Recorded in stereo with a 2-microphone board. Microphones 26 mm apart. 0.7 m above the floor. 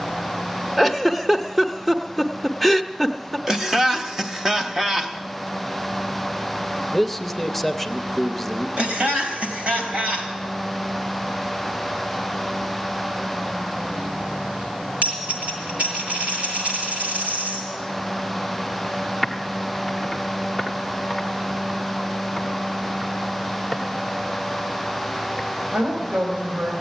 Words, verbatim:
This is the exception that proves the rule. I don't know.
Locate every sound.
0.8 s a giggle: 10° right (ahead or behind), 0.8 m
3.5 s laughter: 15° right (ahead or behind), 0.7 m
6.9 s a man speaking: 10° left (ahead or behind), 0.8 m
8.8 s laughter: 60° right (ahead or behind), 4 m
15.0 s a dropped coin: 75° right (ahead or behind), 7.5 m
19.2 s typing on a keyboard: 5° left (ahead or behind), 1.2 m
25.7 s a woman speaking: 75° right (ahead or behind), 4 m